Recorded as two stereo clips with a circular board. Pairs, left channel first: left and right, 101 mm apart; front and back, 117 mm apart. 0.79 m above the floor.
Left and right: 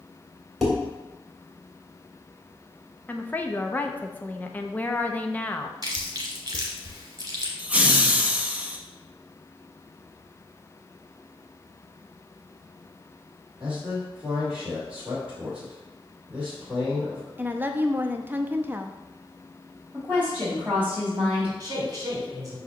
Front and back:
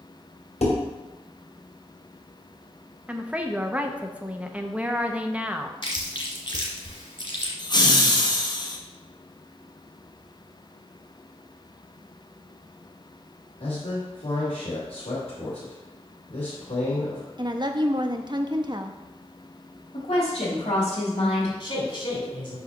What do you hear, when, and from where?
0.6 s dishes clattering: straight ahead, 3 m
3.1 s a woman speaking: 120° left, 0.6 m
5.8 s chewing: 40° right, 2.5 m
7.6 s laughter: 20° right, 1.1 m
13.6 s a man speaking: 10° right, 2.5 m
17.4 s a woman speaking: 150° right, 0.6 m
19.9 s a woman speaking: 15° right, 3.5 m
21.6 s a man speaking: 35° right, 3 m